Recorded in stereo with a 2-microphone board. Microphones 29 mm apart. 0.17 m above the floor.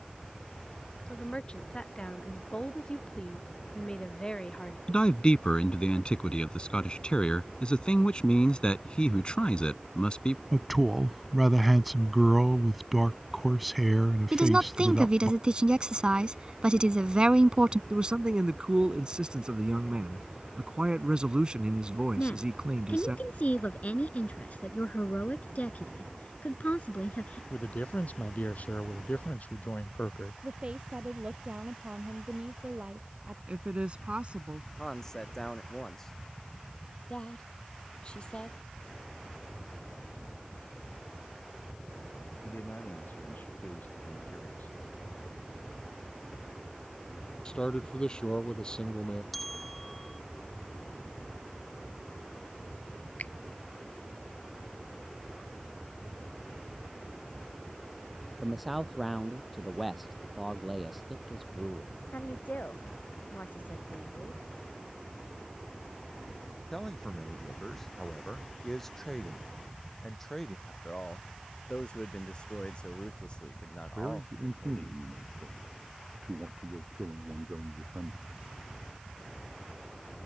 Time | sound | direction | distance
1.1 | a woman speaking | 35° left (ahead or behind) | ?
4.9 | a man speaking | 35° left (ahead or behind) | ?
10.5 | a man speaking | centre (ahead or behind) | ?
14.3 | a woman speaking | 35° right (ahead or behind) | ?
17.9 | a man speaking | 30° right (ahead or behind) | ?
22.2 | a woman speaking | 55° left (ahead or behind) | ?
27.5 | a man speaking | 60° left (ahead or behind) | ?
30.4 | a woman speaking | 40° right (ahead or behind) | ?
33.5 | a woman speaking | 45° right (ahead or behind) | ?
34.8 | a man speaking | 15° left (ahead or behind) | ?
37.1 | a woman speaking | 35° left (ahead or behind) | ?
42.4 | a man speaking | 80° left | ?
47.5 | a man speaking | 30° left (ahead or behind) | ?
49.3 | a bell | 5° left (ahead or behind) | ?
53.2 | a finger snap | 60° left (ahead or behind) | ?
58.4 | a man speaking | centre (ahead or behind) | ?
62.1 | a woman speaking | 80° left | ?
66.7 | a man speaking | 10° left (ahead or behind) | ?
70.7 | a man speaking | 35° left (ahead or behind) | ?
73.9 | a man speaking | 35° right (ahead or behind) | ?